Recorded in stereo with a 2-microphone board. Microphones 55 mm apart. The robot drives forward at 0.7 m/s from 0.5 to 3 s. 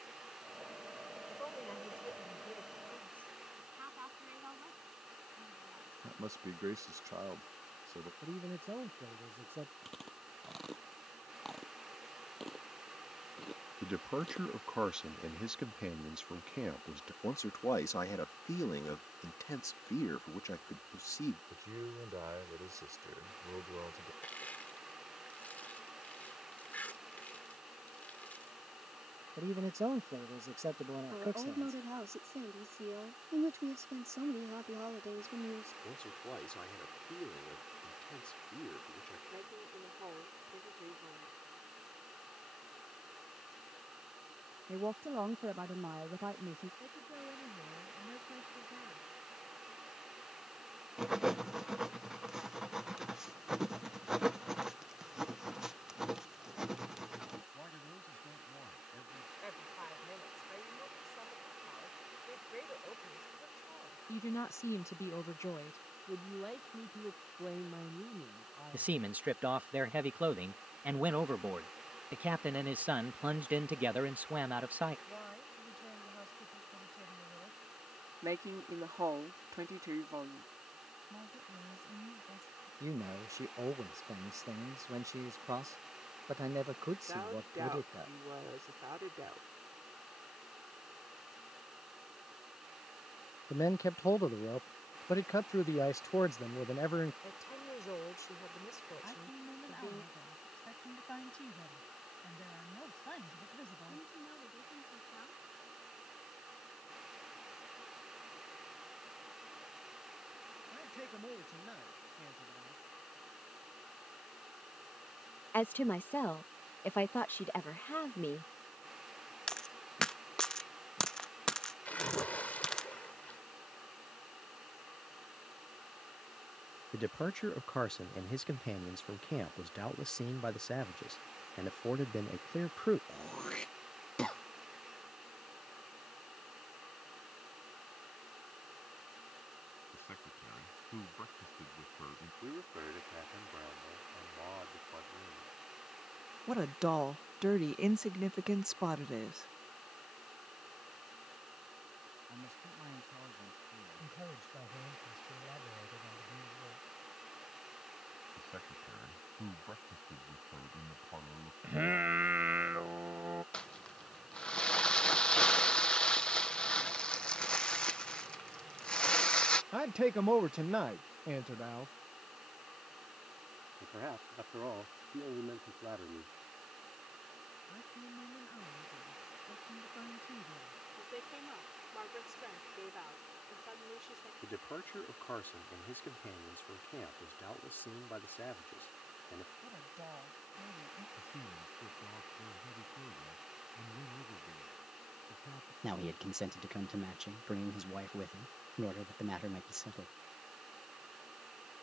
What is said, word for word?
That must be Grace's child. So that but even its own plate is, except... The departure of Carson and his companions from camp was... Once or twice I had a feeling of intense fear for which I could perceive. But you and I, little sister, will dwell together. But even its own flavor is acceptable in our, our cook's hands. Our old moated house at Sandy Seal, in which we have spent so many happy holidays when we were... Once or twice I had a feeling of intense fear for which I... Hiking in the hall, twenty-three home. They walked along for about a mile without meeting. They could go anywhere, and no questions asked. Why do roses don't want every... Every five minutes, by removing some of the house, with greater openings to withdraw. You do not seem to be overjoyed. Would you like me to explain my meaning? I... The seamen stripped off their heavy clothing and went overboard. The captain and his son plunged in together and swam out of sight. Why? To return to the housekeeper's meditating a little. Making in the hall, twenty-two volumes. Margaret was in his best... You know, she always fancies things when she is cross, but I never could see what good it does. He was, without a doubt. The men kept hold of the rope, but it cut through the ice towards them with an ever... At ten years old, she had the misfortune... I came in an hour ago, expecting to find tea ready. And there are no signs of it visible. Didn't you know the difference yourself? I'd take them over tonight, answered I. As to myself, if I thought she'd ever have me... The departure of Carson and his companions from camp was doubtless seen by the savages, and afforded them a clear proof. The secretary, who breakfasted with her... We refer to Captain Bramble and Maud the quadroon. What a dull, dirty, insignificant spot it is. I must keep my intelligence here. Encouraged by her interest, she elaborated on the day's work. The secretary, who breakfasted with her in the parlor, looked... Hello! I'd take them over tonight, answered Alf. But perhaps, after all, he only meant to flatter me. I came in an hour ago, expecting to find tea ready. As they came up, Margaret's strength gave out, and suddenly she sank. The departure of Carson and his companions from camp was doubtless seen by the savages, and if... What a dull, dirty... The seamen stripped off their heavy clothing and went overboard. The captain... Now he had consented to come to Matching, bringing his wife with him, in order that the matter might be settled.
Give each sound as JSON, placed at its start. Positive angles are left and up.
{"t": 1.3, "sound": "a woman speaking", "side_deg": 20}
{"t": 3.6, "sound": "a woman speaking", "side_deg": -30}
{"t": 6.0, "sound": "a man speaking", "side_deg": -70}
{"t": 8.2, "sound": "a man speaking", "side_deg": -45}
{"t": 9.8, "sound": "chewing", "side_deg": 5}
{"t": 13.8, "sound": "a man speaking", "side_deg": -15}
{"t": 17.2, "sound": "a man speaking", "side_deg": 75}
{"t": 21.5, "sound": "a man speaking", "side_deg": -75}
{"t": 24.2, "sound": "crushing", "side_deg": 30}
{"t": 29.4, "sound": "a man speaking", "side_deg": -70}
{"t": 31.1, "sound": "a woman speaking", "side_deg": -60}
{"t": 35.8, "sound": "a man speaking", "side_deg": 20}
{"t": 39.3, "sound": "a woman speaking", "side_deg": -65}
{"t": 44.7, "sound": "a woman speaking", "side_deg": -40}
{"t": 46.8, "sound": "a woman speaking", "side_deg": -30}
{"t": 51.0, "sound": "writing", "side_deg": -10}
{"t": 57.5, "sound": "a man speaking", "side_deg": 30}
{"t": 59.4, "sound": "a woman speaking", "side_deg": 5}
{"t": 64.1, "sound": "a woman speaking", "side_deg": 55}
{"t": 66.1, "sound": "a man speaking", "side_deg": 0}
{"t": 68.7, "sound": "a man speaking", "side_deg": -30}
{"t": 75.1, "sound": "a woman speaking", "side_deg": 5}
{"t": 78.2, "sound": "a woman speaking", "side_deg": -80}
{"t": 81.1, "sound": "a woman speaking", "side_deg": -60}
{"t": 82.8, "sound": "a man speaking", "side_deg": -75}
{"t": 87.1, "sound": "a woman speaking", "side_deg": -85}
{"t": 93.5, "sound": "a man speaking", "side_deg": 70}
{"t": 97.2, "sound": "a woman speaking", "side_deg": 90}
{"t": 99.0, "sound": "a woman speaking", "side_deg": 20}
{"t": 103.9, "sound": "a woman speaking", "side_deg": 35}
{"t": 110.7, "sound": "a man speaking", "side_deg": -5}
{"t": 115.5, "sound": "a woman speaking", "side_deg": 35}
{"t": 119.5, "sound": "a dropped coin", "side_deg": 15}
{"t": 121.8, "sound": "a splash", "side_deg": 30}
{"t": 126.9, "sound": "a man speaking", "side_deg": 10}
{"t": 133.1, "sound": "throat clearing", "side_deg": 15}
{"t": 139.9, "sound": "a man speaking", "side_deg": 45}
{"t": 142.4, "sound": "a man speaking", "side_deg": -50}
{"t": 146.5, "sound": "a woman speaking", "side_deg": -10}
{"t": 152.3, "sound": "a man speaking", "side_deg": -70}
{"t": 154.0, "sound": "a man speaking", "side_deg": 0}
{"t": 158.4, "sound": "a man speaking", "side_deg": 10}
{"t": 161.6, "sound": "singing", "side_deg": -30}
{"t": 163.5, "sound": "crumpling", "side_deg": 15}
{"t": 169.7, "sound": "a man speaking", "side_deg": -15}
{"t": 173.8, "sound": "a man speaking", "side_deg": -50}
{"t": 177.7, "sound": "a woman speaking", "side_deg": 45}
{"t": 181.0, "sound": "a woman speaking", "side_deg": -5}
{"t": 184.4, "sound": "a man speaking", "side_deg": 40}
{"t": 189.6, "sound": "a woman speaking", "side_deg": -55}
{"t": 191.2, "sound": "a man speaking", "side_deg": 45}
{"t": 195.8, "sound": "a man speaking", "side_deg": -10}